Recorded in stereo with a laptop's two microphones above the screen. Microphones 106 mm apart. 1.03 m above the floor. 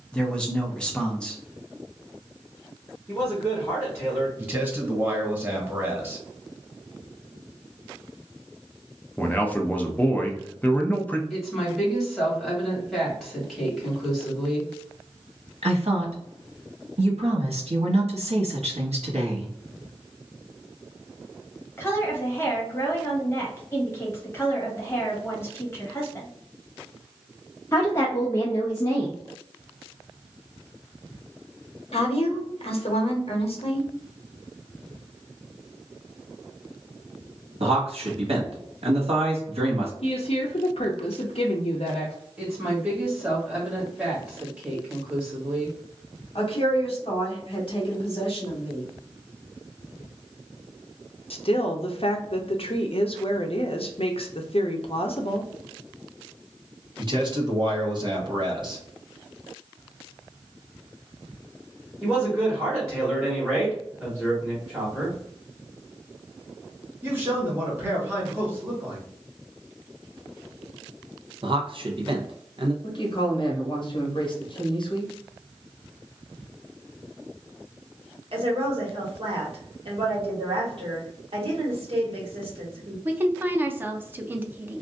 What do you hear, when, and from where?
0.1 s a man speaking: 10° left (ahead or behind), 0.7 m
3.1 s a man speaking: 10° left (ahead or behind), 1.1 m
4.4 s a man speaking: 15° right (ahead or behind), 1.4 m
9.2 s a man speaking: 15° left (ahead or behind), 0.6 m
11.3 s a woman speaking: centre (ahead or behind), 1.5 m
15.6 s a woman speaking: 80° right, 1.3 m
21.8 s a woman speaking: 25° left (ahead or behind), 1.1 m
27.7 s a woman speaking: 30° left (ahead or behind), 0.5 m
31.9 s a woman speaking: 65° left (ahead or behind), 1.0 m
37.6 s a man speaking: 70° right (ahead or behind), 1.4 m
40.0 s a woman speaking: 75° left (ahead or behind), 0.6 m
42.4 s a woman speaking: 10° right (ahead or behind), 1.6 m
46.4 s a woman speaking: 55° left (ahead or behind), 1.1 m
51.3 s a woman speaking: 65° left (ahead or behind), 0.6 m
57.0 s a man speaking: 45° right (ahead or behind), 1.0 m
62.0 s a man speaking: 5° right (ahead or behind), 1.3 m
67.0 s a man speaking: 20° right (ahead or behind), 1.2 m
71.4 s a man speaking: 55° right (ahead or behind), 0.7 m
72.8 s a man speaking: 50° left (ahead or behind), 1.1 m
78.3 s a woman speaking: 60° right (ahead or behind), 1.5 m
83.0 s a woman speaking: 20° right (ahead or behind), 0.6 m